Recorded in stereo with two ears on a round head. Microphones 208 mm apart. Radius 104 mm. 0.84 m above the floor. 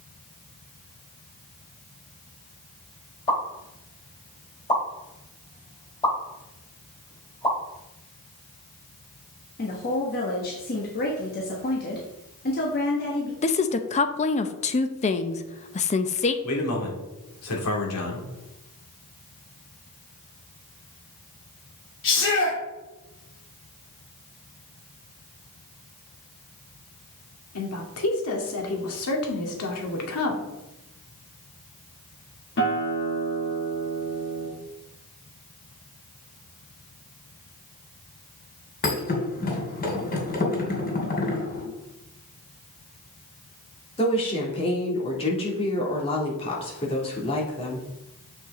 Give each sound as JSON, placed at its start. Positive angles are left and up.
{"t": 3.3, "sound": "a pop", "side_deg": 20, "distance_m": 3.5}
{"t": 9.6, "sound": "a woman speaking", "side_deg": 40, "distance_m": 1.4}
{"t": 13.4, "sound": "a woman speaking", "side_deg": 30, "distance_m": 0.6}
{"t": 16.4, "sound": "a man speaking", "side_deg": 70, "distance_m": 2.5}
{"t": 22.0, "sound": "a shout", "side_deg": 55, "distance_m": 2.5}
{"t": 27.6, "sound": "a woman speaking", "side_deg": 70, "distance_m": 2.0}
{"t": 32.6, "sound": "a guitar", "side_deg": 50, "distance_m": 2.0}
{"t": 38.8, "sound": "a thud", "side_deg": 40, "distance_m": 2.5}
{"t": 44.0, "sound": "a woman speaking", "side_deg": 25, "distance_m": 2.0}